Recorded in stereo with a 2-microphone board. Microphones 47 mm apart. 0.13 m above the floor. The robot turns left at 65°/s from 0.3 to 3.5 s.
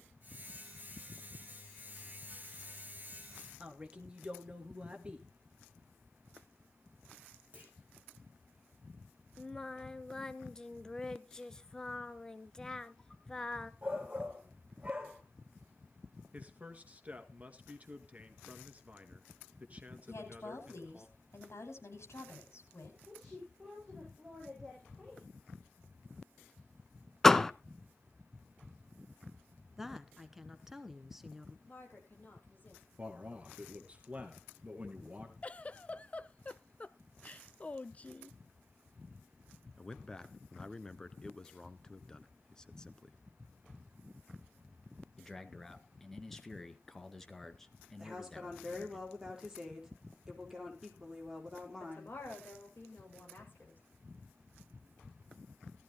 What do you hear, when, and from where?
3.6 s a woman speaking: 25° right (ahead or behind), 2 m
7.5 s a clunk: 40° right (ahead or behind), 6.5 m
9.4 s singing: 15° left (ahead or behind), 0.8 m
13.8 s a shout: 25° right (ahead or behind), 2.5 m
16.3 s a man speaking: 30° right (ahead or behind), 1.9 m
20.1 s a woman speaking: 75° left (ahead or behind), 6 m
23.1 s a woman speaking: 5° right (ahead or behind), 7.5 m
27.2 s a door slam: 10° left (ahead or behind), 0.7 m
29.8 s a woman speaking: 5° right (ahead or behind), 1.2 m
31.7 s a woman speaking: 40° left (ahead or behind), 4 m
33.0 s a man speaking: 30° right (ahead or behind), 2.0 m
35.4 s a giggle: 30° left (ahead or behind), 0.6 m
39.8 s a man speaking: 15° left (ahead or behind), 1.1 m
45.2 s a man speaking: 5° left (ahead or behind), 1.8 m
48.0 s a woman speaking: 15° right (ahead or behind), 4.5 m
51.8 s a woman speaking: 40° left (ahead or behind), 7.5 m